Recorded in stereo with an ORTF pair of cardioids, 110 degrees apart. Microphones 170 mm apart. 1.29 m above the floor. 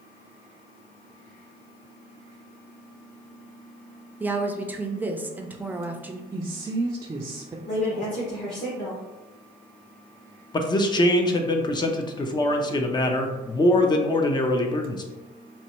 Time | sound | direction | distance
4.2 | a woman speaking | 10° right | 0.6 m
6.3 | a woman speaking | 20° right | 0.5 m
7.7 | a woman speaking | 50° left | 1.7 m
10.5 | a man speaking | 25° left | 0.6 m